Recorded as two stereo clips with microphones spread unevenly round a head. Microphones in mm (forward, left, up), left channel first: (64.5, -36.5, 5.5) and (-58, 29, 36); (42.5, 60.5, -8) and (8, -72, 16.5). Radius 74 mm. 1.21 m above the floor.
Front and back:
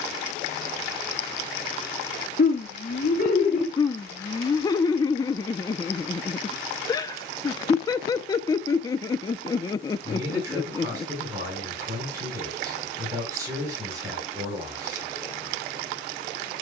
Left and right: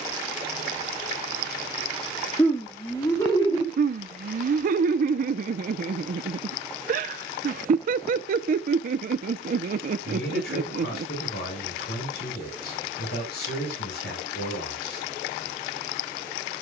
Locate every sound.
2.4 s laughter: straight ahead, 1.6 m; by 3.7 s 10° left, 2.5 m
3.8 s laughter: 80° right, 0.7 m
10.1 s a man speaking: 80° left, 5 m